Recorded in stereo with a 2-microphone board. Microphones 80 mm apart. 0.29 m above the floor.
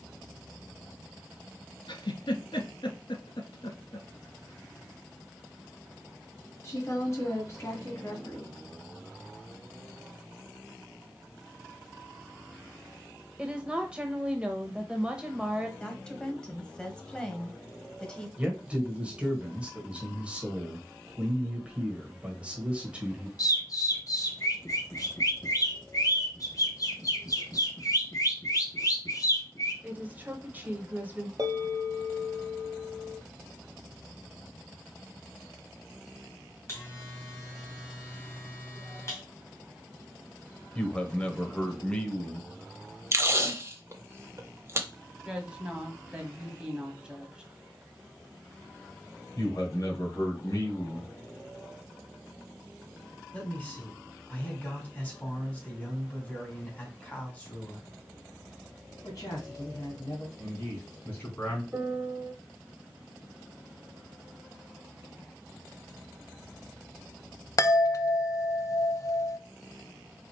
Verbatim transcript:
She fell into a distracted reverie. It is not generally known that the much admired Doctor Benton says plain that he... Yet did the disturbance that was in his soul plainly appear by the solicitude he... It is Trumpetry who has been... You have never heard me weep. Judge not, that you be not judged. You have never heard me weep. Let me see. I had got as far as the young Bavarian at Karlsruhe. For chastity had never... Indeed, Mister Brown.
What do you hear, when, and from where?
1.9 s a giggle: 85° left, 0.9 m
6.6 s a woman speaking: 40° left (ahead or behind), 2.5 m
13.4 s a woman speaking: 15° right (ahead or behind), 0.9 m
15.8 s a woman speaking: 10° left (ahead or behind), 1.2 m
18.4 s a man speaking: 15° right (ahead or behind), 1.3 m
23.4 s a bird: 50° left (ahead or behind), 1.4 m
29.8 s a woman speaking: 20° right (ahead or behind), 1.0 m
31.4 s a bell: 50° right (ahead or behind), 1.6 m
36.7 s a buzzer: 35° left (ahead or behind), 1.9 m
40.8 s a man speaking: 15° left (ahead or behind), 1.0 m
43.1 s tape being pulled: 35° right (ahead or behind), 0.8 m
45.2 s a woman speaking: 10° right (ahead or behind), 1.4 m
49.4 s a man speaking: 50° left (ahead or behind), 2.0 m
53.3 s a man speaking: 20° left (ahead or behind), 2.5 m
59.0 s a man speaking: 50° left (ahead or behind), 2.5 m
60.4 s a man speaking: 30° left (ahead or behind), 3 m
61.7 s a piano: 30° right (ahead or behind), 0.7 m
67.6 s a chime: 45° left (ahead or behind), 0.6 m